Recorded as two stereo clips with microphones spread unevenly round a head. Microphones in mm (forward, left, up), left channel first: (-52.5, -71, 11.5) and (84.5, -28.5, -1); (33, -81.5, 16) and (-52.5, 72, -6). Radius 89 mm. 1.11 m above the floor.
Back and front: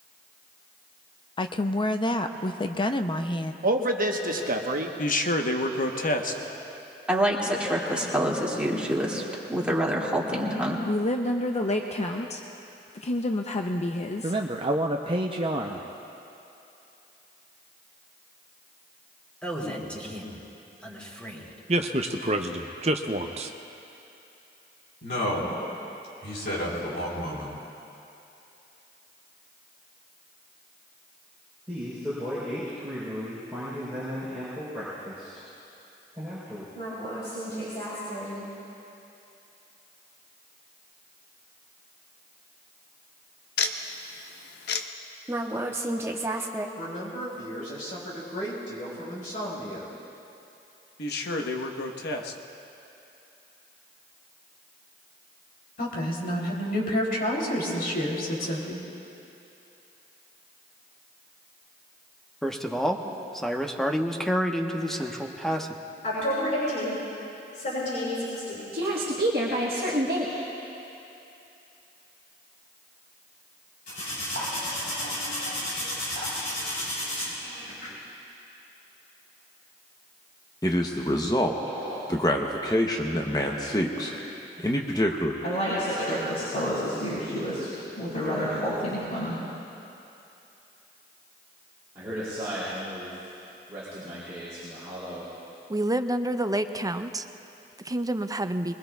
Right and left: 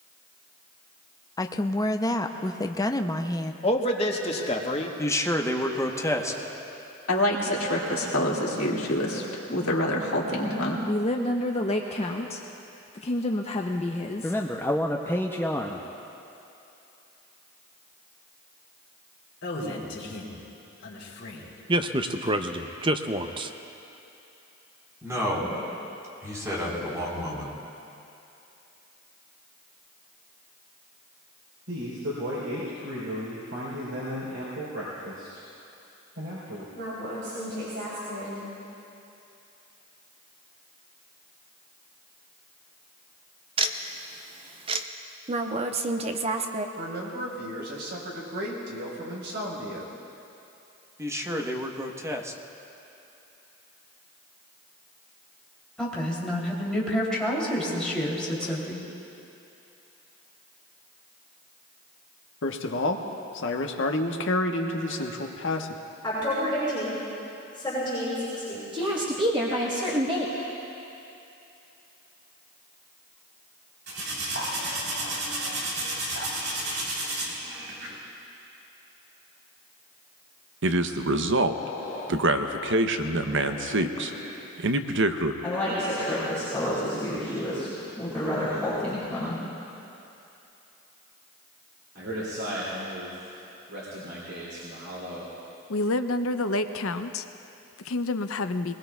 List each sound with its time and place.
1.4 s a woman speaking: 125° right, 0.5 m
3.6 s a man speaking: straight ahead, 1.1 m
5.0 s a man speaking: 135° right, 1.0 m
7.1 s a woman speaking: 65° right, 2.5 m
10.9 s a woman speaking: 120° right, 0.6 m
14.2 s a man speaking: 20° left, 0.6 m
19.4 s a man speaking: 80° right, 3.5 m
21.7 s a man speaking: 60° left, 0.5 m
25.0 s a man speaking: 165° right, 4 m
31.7 s a man speaking: 105° left, 3.5 m
36.7 s a woman speaking: 140° left, 3.5 m
43.6 s ticking: 175° right, 0.6 m
45.3 s a woman speaking: 85° left, 0.8 m
46.8 s a man speaking: 145° left, 4.5 m
51.0 s a man speaking: 165° right, 1.1 m
55.8 s a woman speaking: 150° right, 3 m
62.4 s a man speaking: 75° right, 1.0 m
66.0 s a woman speaking: 135° right, 6 m
68.7 s a woman speaking: 55° left, 1.2 m
73.9 s cutlery clinking: 150° left, 4 m
80.6 s a man speaking: 125° left, 0.7 m
85.4 s a woman speaking: 140° right, 5.5 m
92.0 s a man speaking: 90° left, 2.5 m
95.7 s a woman speaking: 50° right, 0.6 m